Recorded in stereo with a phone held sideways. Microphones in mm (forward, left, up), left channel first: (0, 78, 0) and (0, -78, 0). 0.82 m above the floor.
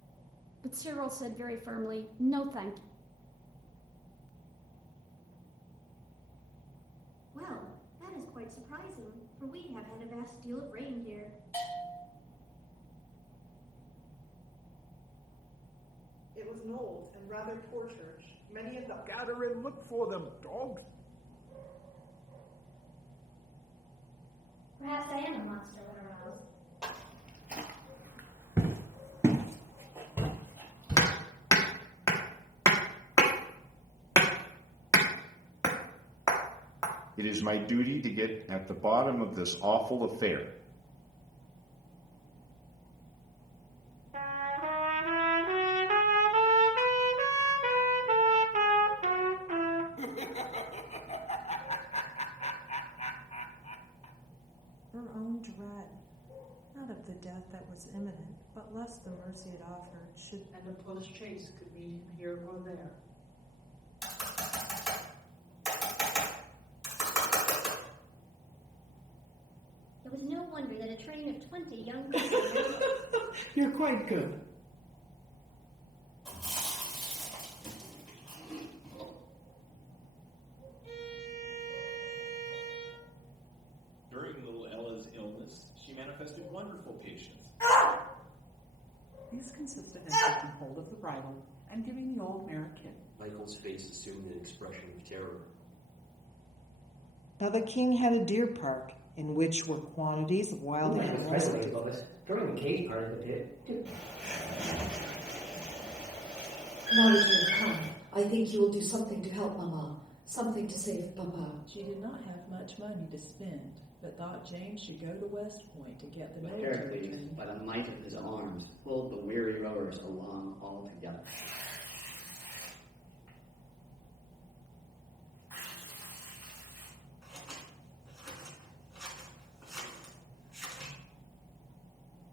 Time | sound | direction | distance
0.6 | a woman speaking | 25° right (ahead or behind) | 0.7 m
7.3 | a woman speaking | 20° right (ahead or behind) | 2 m
11.5 | a bell | 15° left (ahead or behind) | 4 m
16.4 | a woman speaking | 65° right (ahead or behind) | 3 m
19.1 | a man speaking | 15° left (ahead or behind) | 0.5 m
24.8 | a woman speaking | 45° left (ahead or behind) | 3.5 m
26.8 | footsteps | 5° right (ahead or behind) | 1.4 m
31.0 | hammering | 20° left (ahead or behind) | 1.2 m
37.2 | a man speaking | 20° right (ahead or behind) | 0.7 m
44.1 | a trumpet | 50° right (ahead or behind) | 0.7 m
50.0 | laughter | 45° left (ahead or behind) | 0.6 m
54.9 | a woman speaking | 15° right (ahead or behind) | 0.8 m
60.5 | a woman speaking | 5° right (ahead or behind) | 4 m
64.0 | typing on a keyboard | centre (ahead or behind) | 4 m
70.0 | a woman speaking | 35° right (ahead or behind) | 1.4 m
71.8 | a giggle | 50° right (ahead or behind) | 1.2 m
76.2 | chewing | centre (ahead or behind) | 4 m
80.8 | a violin | 40° left (ahead or behind) | 4.5 m
84.1 | a man speaking | 35° right (ahead or behind) | 1.8 m
87.6 | a shout | 20° left (ahead or behind) | 2.5 m
89.3 | a woman speaking | 15° left (ahead or behind) | 1.4 m
93.2 | a man speaking | 65° right (ahead or behind) | 1.6 m
97.4 | a woman speaking | 45° left (ahead or behind) | 0.5 m
100.8 | a man speaking | 55° right (ahead or behind) | 1.8 m
103.8 | a bird | 5° left (ahead or behind) | 4 m
106.9 | a woman speaking | 30° right (ahead or behind) | 3 m
111.7 | a woman speaking | 35° right (ahead or behind) | 1.4 m
116.4 | a man speaking | 65° right (ahead or behind) | 2 m
121.2 | tearing paper | 15° left (ahead or behind) | 4.5 m
127.2 | scissors | centre (ahead or behind) | 3 m